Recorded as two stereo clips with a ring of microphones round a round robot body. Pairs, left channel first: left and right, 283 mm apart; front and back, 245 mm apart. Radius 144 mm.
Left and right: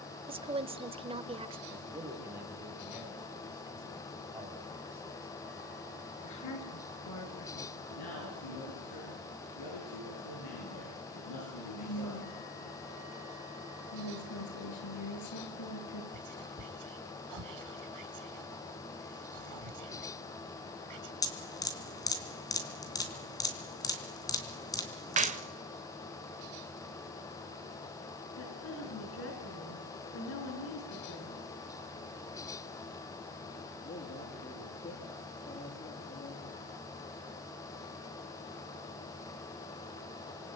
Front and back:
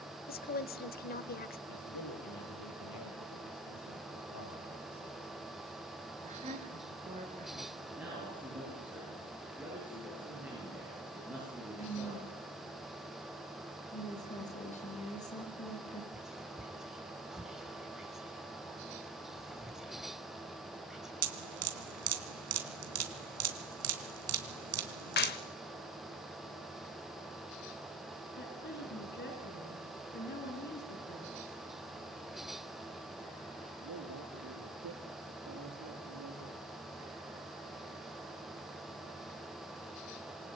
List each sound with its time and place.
0.3 s a woman speaking: 30° right, 1.1 m
1.7 s a man speaking: 10° right, 7.5 m
6.2 s a woman speaking: 120° left, 6 m
7.9 s a man speaking: 95° left, 8.5 m
11.8 s a woman speaking: 60° left, 7 m
16.1 s whispering: 90° right, 4 m
21.2 s dripping: 165° left, 3 m
25.2 s a clap: 35° right, 0.9 m
28.4 s a woman speaking: 45° left, 5 m
33.8 s a man speaking: 155° left, 7.5 m